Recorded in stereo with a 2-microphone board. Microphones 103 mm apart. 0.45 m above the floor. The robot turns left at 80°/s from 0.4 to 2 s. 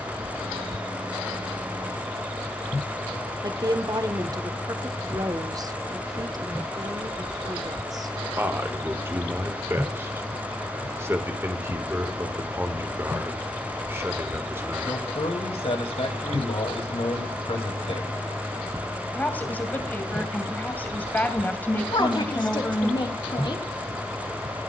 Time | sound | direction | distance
3.4 | a woman speaking | 35° right (ahead or behind) | 0.9 m
8.4 | a man speaking | 25° right (ahead or behind) | 1.7 m
14.8 | a man speaking | 65° left (ahead or behind) | 2.5 m
19.1 | a woman speaking | 15° left (ahead or behind) | 2 m
21.9 | a woman speaking | 45° left (ahead or behind) | 2.5 m